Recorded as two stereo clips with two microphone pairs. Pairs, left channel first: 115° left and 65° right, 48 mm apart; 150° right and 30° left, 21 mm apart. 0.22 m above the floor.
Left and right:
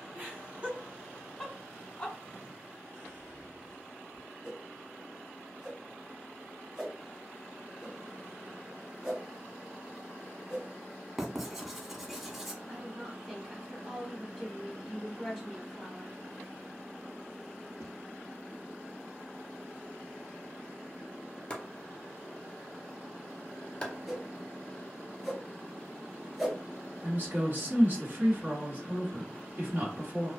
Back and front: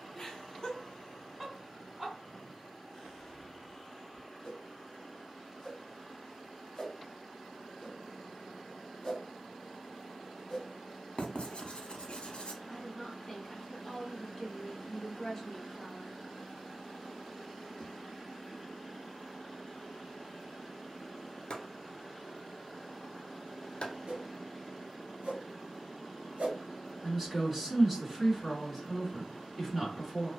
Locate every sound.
0.1 s laughter: 90° right, 1.6 m; by 2.1 s 80° left, 1.5 m
2.9 s whispering: 80° right, 1.5 m
4.4 s a whoosh: 130° right, 1.6 m
11.2 s writing: 150° right, 0.6 m
12.7 s a woman speaking: 140° right, 1.0 m
17.8 s footsteps: 65° right, 1.0 m
21.5 s chopping: straight behind, 0.7 m
24.1 s a whoosh: 25° left, 1.1 m
27.0 s a woman speaking: 40° right, 1.7 m